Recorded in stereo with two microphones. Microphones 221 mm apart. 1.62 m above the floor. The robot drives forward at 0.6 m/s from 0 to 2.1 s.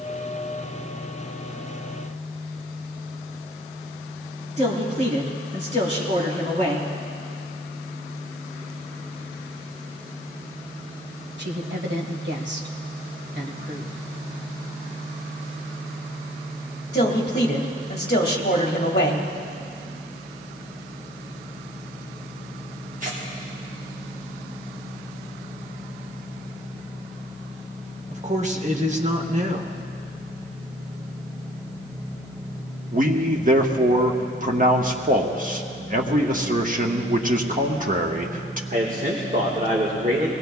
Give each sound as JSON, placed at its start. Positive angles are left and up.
{"t": 4.6, "sound": "a man speaking", "side_deg": -35, "distance_m": 4.0}
{"t": 11.4, "sound": "a woman speaking", "side_deg": -55, "distance_m": 1.6}
{"t": 16.9, "sound": "a man speaking", "side_deg": 50, "distance_m": 2.0}
{"t": 23.0, "sound": "tearing paper", "side_deg": -40, "distance_m": 4.0}
{"t": 28.1, "sound": "a man speaking", "side_deg": -30, "distance_m": 1.0}
{"t": 32.9, "sound": "a man speaking", "side_deg": -35, "distance_m": 1.1}
{"t": 38.7, "sound": "a man speaking", "side_deg": -35, "distance_m": 1.6}